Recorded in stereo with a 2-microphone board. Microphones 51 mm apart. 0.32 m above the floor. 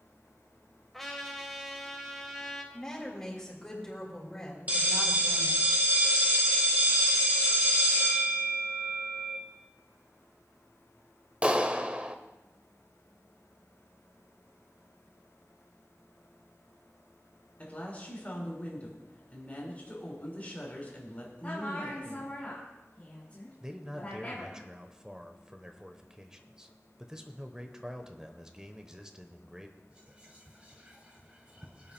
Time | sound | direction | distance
0.9 | a trumpet | 5° left (ahead or behind) | 1.5 m
2.7 | a woman speaking | 10° left (ahead or behind) | 4.5 m
4.7 | a bell | 30° right (ahead or behind) | 3.5 m
11.4 | a clap | 25° right (ahead or behind) | 0.7 m
17.6 | a woman speaking | 30° left (ahead or behind) | 4 m
21.4 | a woman speaking | 30° left (ahead or behind) | 3 m
23.6 | a man speaking | 10° right (ahead or behind) | 0.9 m
29.9 | whispering | 25° right (ahead or behind) | 1.3 m